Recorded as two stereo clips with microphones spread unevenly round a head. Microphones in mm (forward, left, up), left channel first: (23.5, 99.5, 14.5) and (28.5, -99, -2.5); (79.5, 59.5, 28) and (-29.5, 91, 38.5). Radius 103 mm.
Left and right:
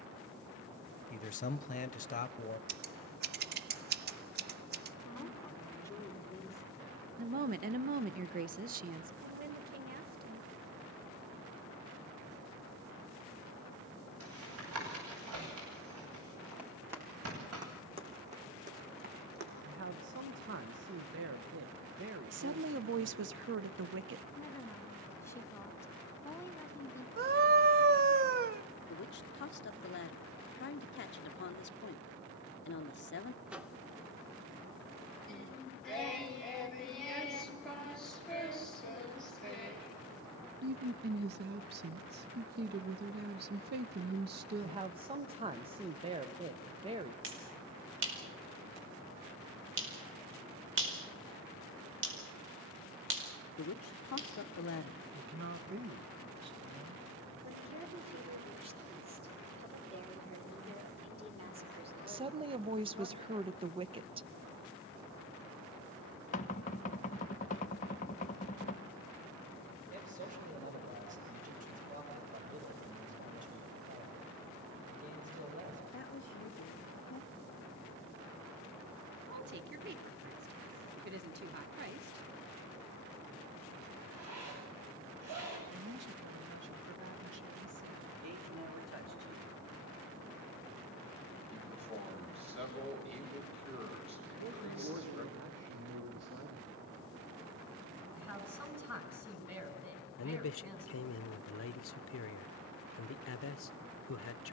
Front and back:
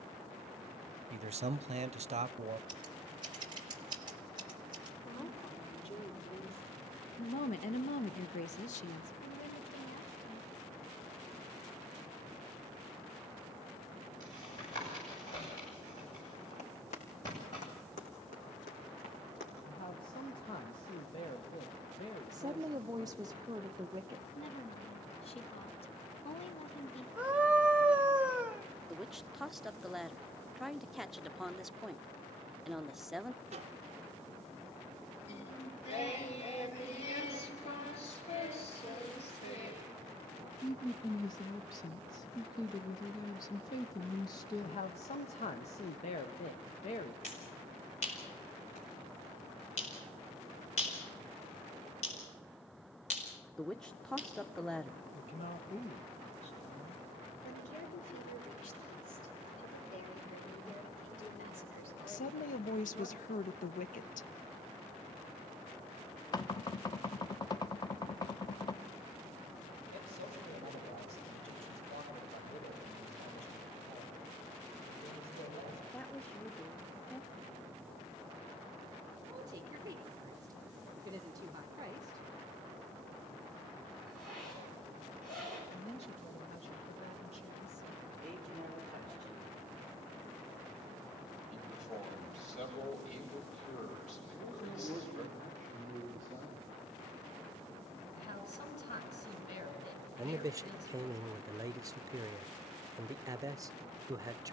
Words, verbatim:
Either some plan to stop war. In a moment, in a moment, Your Graces, she answered. Suddenly a voice was heard at the wicket. Never mind, she thought. Only let him be. The witch tossed up the ladder, trying to catch it upon this point, and on the seventh Even in his absence, he pleaded with her to have some faith in him still. Have sometimes seemed very, very. The witch tossed up the ladder. You cannot move. Suddenly a voice was heard at the wicket. Yet socially and otherwise, the Egyptians profited but little from the establishment of the caliphate, and gained still less. That was your doing, Papa. I'll take your paper, for instance, if it isn't too high-priced. The music Elijah had forgotten she listened. Each one touched you. He performed several evil cures to increase his reputation. I have sometimes seen very big. Then the bishop came in with the Lady Superior and the abbess who had charge.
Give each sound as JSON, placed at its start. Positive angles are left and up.
{"t": 1.1, "sound": "a man speaking", "azimuth_deg": 145, "distance_m": 0.7}
{"t": 2.7, "sound": "scissors", "azimuth_deg": -135, "distance_m": 0.5}
{"t": 5.0, "sound": "a woman speaking", "azimuth_deg": 15, "distance_m": 3.5}
{"t": 7.2, "sound": "a woman speaking", "azimuth_deg": -40, "distance_m": 0.6}
{"t": 9.2, "sound": "a woman speaking", "azimuth_deg": -45, "distance_m": 1.0}
{"t": 14.2, "sound": "tapping", "azimuth_deg": -85, "distance_m": 9.5}
{"t": 16.6, "sound": "running footsteps", "azimuth_deg": -5, "distance_m": 4.5}
{"t": 19.6, "sound": "a man speaking", "azimuth_deg": -65, "distance_m": 1.2}
{"t": 22.3, "sound": "a woman speaking", "azimuth_deg": -125, "distance_m": 0.6}
{"t": 24.4, "sound": "a woman speaking", "azimuth_deg": 15, "distance_m": 1.1}
{"t": 27.2, "sound": "a scream", "azimuth_deg": -115, "distance_m": 0.8}
{"t": 28.9, "sound": "a woman speaking", "azimuth_deg": 70, "distance_m": 0.7}
{"t": 33.5, "sound": "a microwave", "azimuth_deg": -175, "distance_m": 0.5}
{"t": 35.2, "sound": "singing", "azimuth_deg": 5, "distance_m": 3.5}
{"t": 40.6, "sound": "a woman speaking", "azimuth_deg": -65, "distance_m": 0.7}
{"t": 44.6, "sound": "a man speaking", "azimuth_deg": -30, "distance_m": 1.0}
{"t": 47.2, "sound": "a finger snap", "azimuth_deg": -65, "distance_m": 4.5}
{"t": 53.6, "sound": "a woman speaking", "azimuth_deg": 70, "distance_m": 0.7}
{"t": 55.1, "sound": "a man speaking", "azimuth_deg": -55, "distance_m": 1.5}
{"t": 57.4, "sound": "a woman speaking", "azimuth_deg": -30, "distance_m": 5.0}
{"t": 62.1, "sound": "a woman speaking", "azimuth_deg": -25, "distance_m": 0.6}
{"t": 66.3, "sound": "knocking", "azimuth_deg": 35, "distance_m": 1.3}
{"t": 69.9, "sound": "a man speaking", "azimuth_deg": -35, "distance_m": 6.0}
{"t": 75.9, "sound": "a woman speaking", "azimuth_deg": 60, "distance_m": 3.0}
{"t": 79.3, "sound": "a woman speaking", "azimuth_deg": -130, "distance_m": 1.4}
{"t": 84.0, "sound": "a zipper", "azimuth_deg": -105, "distance_m": 9.0}
{"t": 85.7, "sound": "a woman speaking", "azimuth_deg": -60, "distance_m": 2.5}
{"t": 88.2, "sound": "a man speaking", "azimuth_deg": -105, "distance_m": 3.5}
{"t": 91.5, "sound": "a man speaking", "azimuth_deg": -30, "distance_m": 7.5}
{"t": 94.3, "sound": "a man speaking", "azimuth_deg": -90, "distance_m": 3.0}
{"t": 98.1, "sound": "a man speaking", "azimuth_deg": -10, "distance_m": 6.5}
{"t": 100.2, "sound": "a man speaking", "azimuth_deg": 100, "distance_m": 0.6}